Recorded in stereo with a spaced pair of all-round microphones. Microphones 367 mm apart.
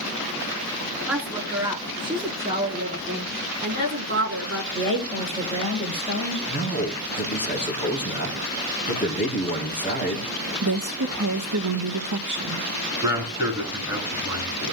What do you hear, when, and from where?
1.1 s a woman speaking: 5° right (ahead or behind), 4.5 m; by 4.7 s 40° right (ahead or behind), 5 m
4.8 s a woman speaking: 15° right (ahead or behind), 8 m
6.5 s a man speaking: 30° left (ahead or behind), 4 m
10.6 s a woman speaking: 55° right (ahead or behind), 1.4 m
13.0 s a man speaking: 10° right (ahead or behind), 8.5 m